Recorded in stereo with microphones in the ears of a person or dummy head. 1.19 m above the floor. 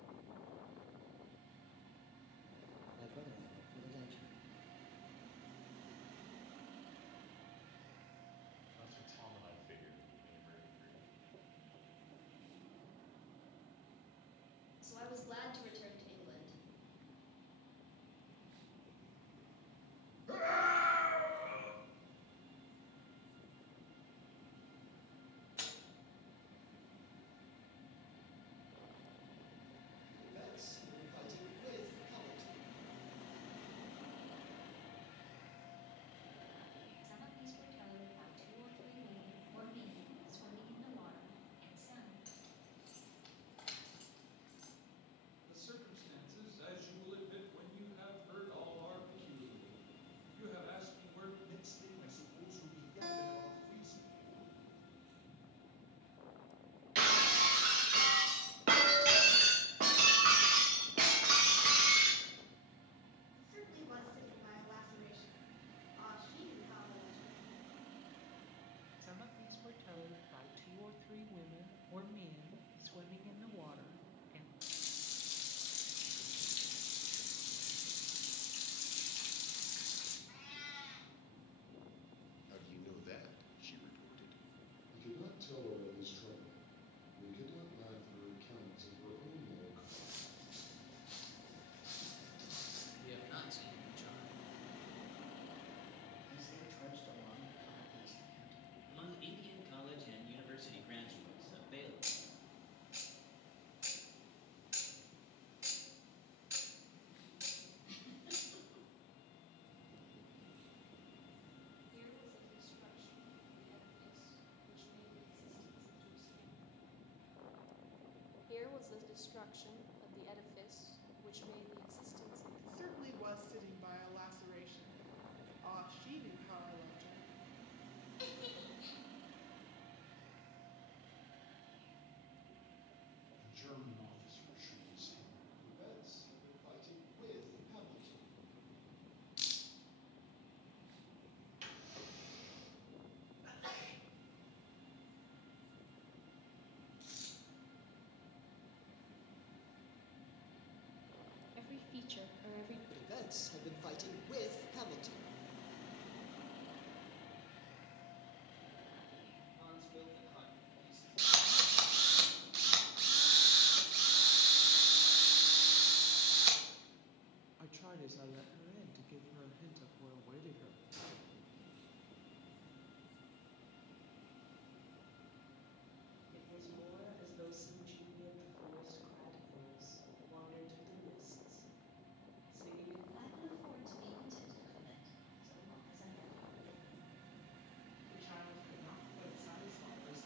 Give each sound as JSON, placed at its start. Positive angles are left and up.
{"t": 3.0, "sound": "a man speaking", "side_deg": -25, "distance_m": 0.6}
{"t": 8.8, "sound": "a man speaking", "side_deg": -10, "distance_m": 1.4}
{"t": 14.8, "sound": "a woman speaking", "side_deg": 0, "distance_m": 3.0}
{"t": 20.3, "sound": "a scream", "side_deg": -45, "distance_m": 3.5}
{"t": 25.6, "sound": "tearing paper", "side_deg": -10, "distance_m": 1.1}
{"t": 30.1, "sound": "a man speaking", "side_deg": -45, "distance_m": 2.0}
{"t": 37.0, "sound": "a woman speaking", "side_deg": -35, "distance_m": 3.0}
{"t": 42.2, "sound": "keys jangling", "side_deg": 10, "distance_m": 1.4}
{"t": 45.5, "sound": "a man speaking", "side_deg": -65, "distance_m": 1.7}
{"t": 51.4, "sound": "a man speaking", "side_deg": 40, "distance_m": 1.5}
{"t": 53.0, "sound": "a guitar", "side_deg": -65, "distance_m": 1.0}
{"t": 57.0, "sound": "breaking glass", "side_deg": -40, "distance_m": 0.6}
{"t": 63.4, "sound": "a woman speaking", "side_deg": -45, "distance_m": 3.5}
{"t": 69.0, "sound": "a woman speaking", "side_deg": -10, "distance_m": 0.5}
{"t": 74.6, "sound": "a running tap", "side_deg": 75, "distance_m": 1.0}
{"t": 80.3, "sound": "a cat meowing", "side_deg": 5, "distance_m": 1.1}
{"t": 82.5, "sound": "a man speaking", "side_deg": 55, "distance_m": 0.9}
{"t": 84.9, "sound": "a man speaking", "side_deg": 15, "distance_m": 2.0}
{"t": 89.8, "sound": "footsteps", "side_deg": -20, "distance_m": 1.3}
{"t": 93.0, "sound": "a man speaking", "side_deg": 55, "distance_m": 1.5}
{"t": 96.2, "sound": "a man speaking", "side_deg": 10, "distance_m": 2.0}
{"t": 98.9, "sound": "a man speaking", "side_deg": 5, "distance_m": 1.9}
{"t": 102.0, "sound": "ticking", "side_deg": -10, "distance_m": 1.2}
{"t": 107.8, "sound": "a giggle", "side_deg": 10, "distance_m": 3.0}
{"t": 111.9, "sound": "a woman speaking", "side_deg": -5, "distance_m": 3.0}
{"t": 118.5, "sound": "a woman speaking", "side_deg": 20, "distance_m": 0.5}
{"t": 122.6, "sound": "a woman speaking", "side_deg": -40, "distance_m": 0.6}
{"t": 128.2, "sound": "a giggle", "side_deg": 50, "distance_m": 0.9}
{"t": 133.4, "sound": "a man speaking", "side_deg": 0, "distance_m": 3.0}
{"t": 135.6, "sound": "a man speaking", "side_deg": -35, "distance_m": 3.5}
{"t": 139.4, "sound": "a crack", "side_deg": 55, "distance_m": 1.5}
{"t": 141.6, "sound": "a drawer", "side_deg": -40, "distance_m": 1.5}
{"t": 143.4, "sound": "a sneeze", "side_deg": -70, "distance_m": 2.0}
{"t": 147.0, "sound": "a dropped coin", "side_deg": -10, "distance_m": 0.8}
{"t": 151.6, "sound": "a woman speaking", "side_deg": -30, "distance_m": 0.5}
{"t": 152.9, "sound": "a man speaking", "side_deg": 20, "distance_m": 0.8}
{"t": 159.6, "sound": "a man speaking", "side_deg": 0, "distance_m": 3.5}
{"t": 161.2, "sound": "a drill", "side_deg": -55, "distance_m": 0.7}
{"t": 167.6, "sound": "a woman speaking", "side_deg": -10, "distance_m": 0.5}
{"t": 170.9, "sound": "a gunshot", "side_deg": -55, "distance_m": 2.5}
{"t": 176.3, "sound": "a woman speaking", "side_deg": -55, "distance_m": 2.5}
{"t": 183.1, "sound": "a woman speaking", "side_deg": -25, "distance_m": 3.0}
{"t": 188.1, "sound": "a woman speaking", "side_deg": -10, "distance_m": 2.0}